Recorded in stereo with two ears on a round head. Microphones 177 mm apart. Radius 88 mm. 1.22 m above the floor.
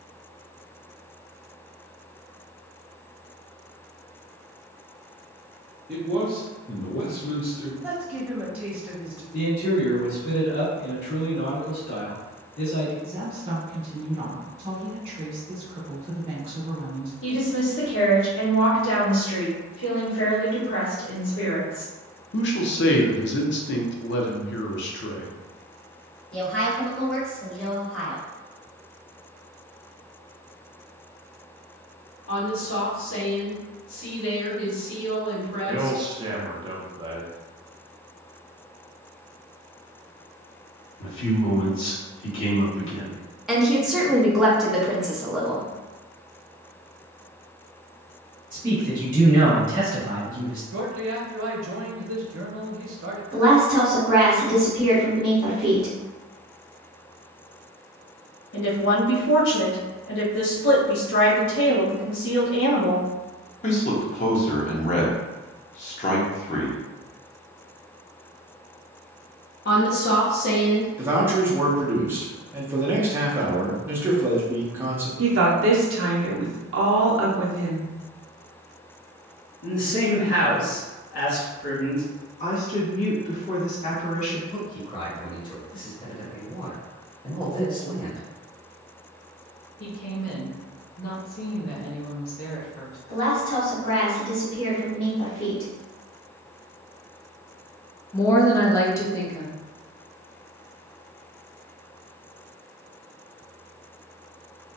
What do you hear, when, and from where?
5.9 s a man speaking: 15° right (ahead or behind), 0.7 m; by 7.7 s 70° left (ahead or behind), 0.7 m
7.8 s a woman speaking: 10° right (ahead or behind), 0.5 m
9.3 s a man speaking: 60° left (ahead or behind), 1.4 m
13.0 s a woman speaking: 30° right (ahead or behind), 1.2 m
17.2 s a woman speaking: 65° left (ahead or behind), 1.5 m
22.3 s a man speaking: 60° left (ahead or behind), 0.5 m
26.3 s a woman speaking: 5° left (ahead or behind), 1.1 m
32.3 s a woman speaking: 70° left (ahead or behind), 1.5 m
35.7 s a man speaking: 25° right (ahead or behind), 0.6 m
41.0 s a man speaking: 75° left (ahead or behind), 1.5 m
43.5 s a woman speaking: centre (ahead or behind), 0.7 m
48.5 s a man speaking: 25° right (ahead or behind), 1.3 m
50.7 s a man speaking: 70° right (ahead or behind), 0.7 m
53.3 s a woman speaking: 20° right (ahead or behind), 0.9 m
58.5 s a woman speaking: 65° left (ahead or behind), 1.0 m
63.6 s a man speaking: 35° left (ahead or behind), 0.6 m
69.7 s a woman speaking: 55° left (ahead or behind), 0.6 m
71.0 s a man speaking: 10° right (ahead or behind), 0.6 m
75.2 s a woman speaking: 70° right (ahead or behind), 0.5 m
79.6 s a man speaking: 60° left (ahead or behind), 1.5 m
82.4 s a woman speaking: 40° left (ahead or behind), 1.3 m
84.5 s a man speaking: 25° left (ahead or behind), 1.2 m
89.8 s a woman speaking: 50° left (ahead or behind), 0.8 m
93.1 s a woman speaking: 70° left (ahead or behind), 1.6 m
98.1 s a woman speaking: 15° left (ahead or behind), 0.6 m